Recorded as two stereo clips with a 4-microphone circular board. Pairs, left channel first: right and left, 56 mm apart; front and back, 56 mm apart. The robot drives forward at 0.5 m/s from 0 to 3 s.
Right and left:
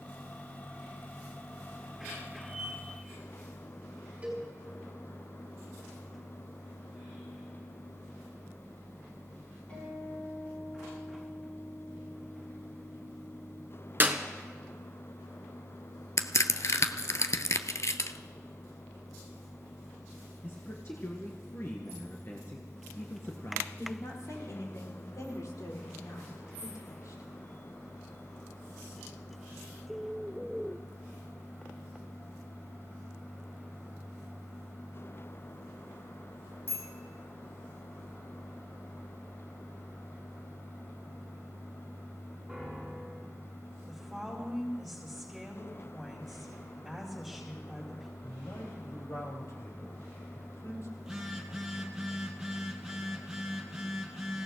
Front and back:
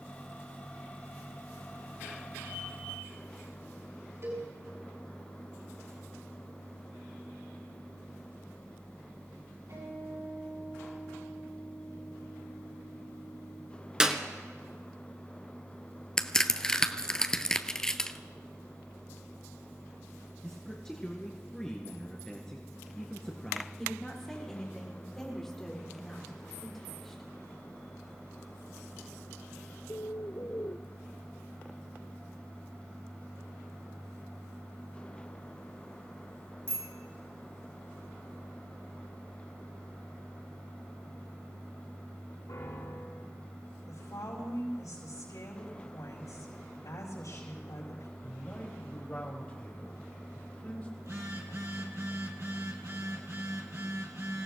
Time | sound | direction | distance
4.2 | a cowbell | 155° left | 6 m
9.7 | a guitar | 160° right | 8.5 m
14.0 | a clap | 110° left | 1.2 m
16.2 | a crack | 75° right | 0.7 m
20.4 | a man speaking | 75° right | 1.6 m
23.8 | a woman speaking | 85° right | 4.5 m
29.9 | a bird | 5° left | 0.6 m
36.7 | a bicycle bell | 135° right | 4 m
42.5 | a piano | 10° right | 5.5 m
43.9 | a woman speaking | straight ahead | 6 m
48.2 | a man speaking | 65° right | 5 m
51.0 | a phone buzzing | 170° left | 3 m